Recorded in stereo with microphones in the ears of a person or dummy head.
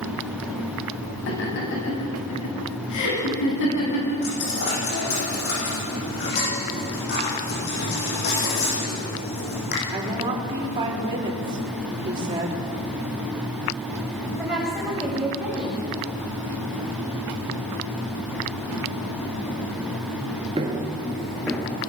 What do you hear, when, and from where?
1.3 s laughter: 70° left (ahead or behind), 8.5 m
4.2 s a dropped coin: 55° left (ahead or behind), 9.5 m
9.9 s a woman speaking: 25° right (ahead or behind), 4 m
14.4 s a woman speaking: 5° right (ahead or behind), 7.5 m
20.6 s footsteps: 30° right (ahead or behind), 1.6 m; by 21.8 s 20° left (ahead or behind), 1.6 m